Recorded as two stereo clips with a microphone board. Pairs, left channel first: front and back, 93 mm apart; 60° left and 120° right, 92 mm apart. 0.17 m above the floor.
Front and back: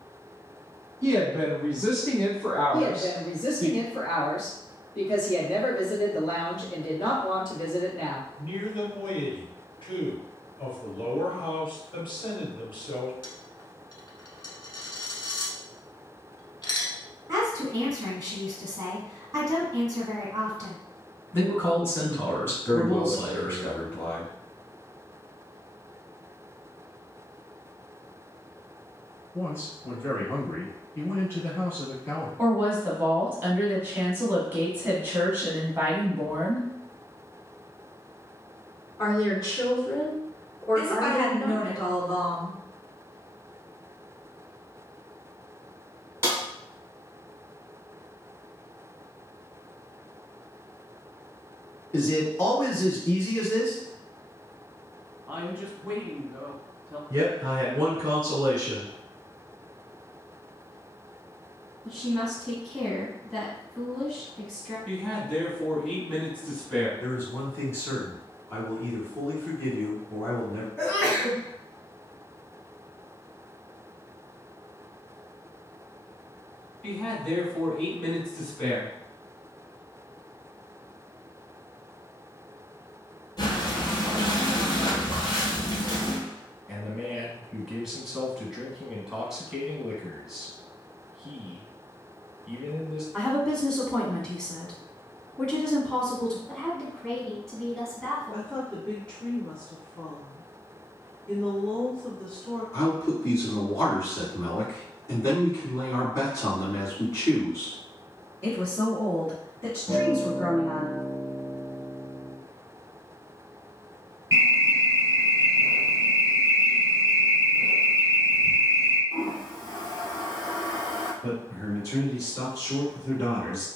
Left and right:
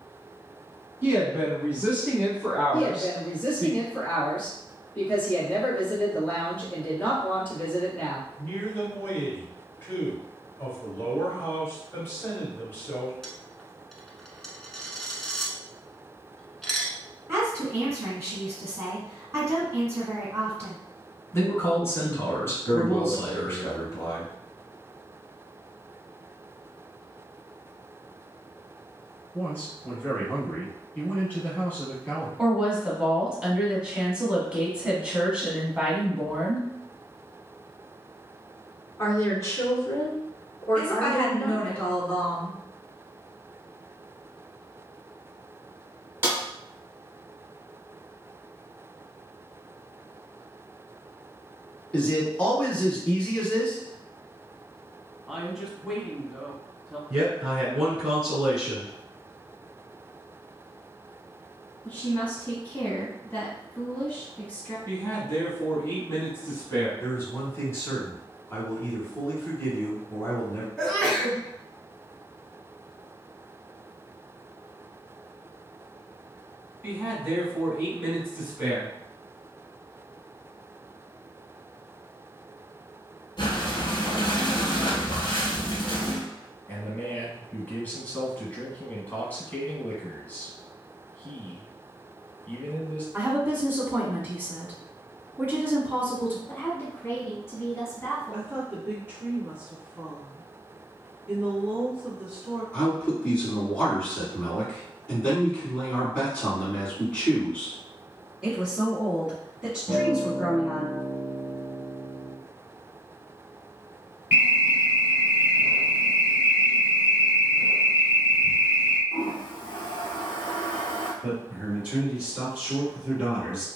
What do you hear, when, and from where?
1.0 s a woman speaking: 165° right, 1.3 m; by 3.7 s 30° right, 1.7 m
2.7 s a woman speaking: 5° right, 1.8 m
8.4 s a man speaking: straight ahead, 1.9 m
13.2 s a dropped coin: 25° right, 0.6 m
17.3 s a woman speaking: 145° right, 1.4 m
21.3 s a man speaking: 35° left, 1.3 m
22.6 s a man speaking: 60° left, 1.4 m
29.3 s a man speaking: 15° left, 1.1 m
32.4 s a woman speaking: straight behind, 1.0 m
39.0 s a woman speaking: 20° left, 1.4 m
40.8 s a woman speaking: 15° right, 1.9 m
46.2 s a snare drum: 150° right, 1.2 m
51.9 s a man speaking: straight ahead, 1.1 m
55.3 s a woman speaking: 165° left, 1.0 m
57.1 s a man speaking: straight behind, 1.5 m
61.9 s a woman speaking: 80° left, 1.4 m
64.9 s a man speaking: 65° left, 1.5 m
67.0 s a man speaking: 30° left, 1.4 m
70.8 s a sneeze: 25° right, 1.8 m
76.8 s a man speaking: 75° right, 1.6 m
83.4 s breathing: 35° left, 1.4 m
86.7 s a man speaking: 100° left, 1.1 m
93.1 s a woman speaking: 75° right, 1.1 m
96.5 s a woman speaking: 80° left, 1.1 m
98.3 s a woman speaking: 70° right, 1.2 m
102.7 s a man speaking: 10° right, 1.9 m
108.4 s a woman speaking: 45° right, 1.1 m
109.9 s a guitar: 65° left, 1.2 m
114.3 s an alarm: 170° right, 1.5 m
119.1 s a toilet flushing: 35° left, 1.1 m
121.2 s a man speaking: 50° right, 1.6 m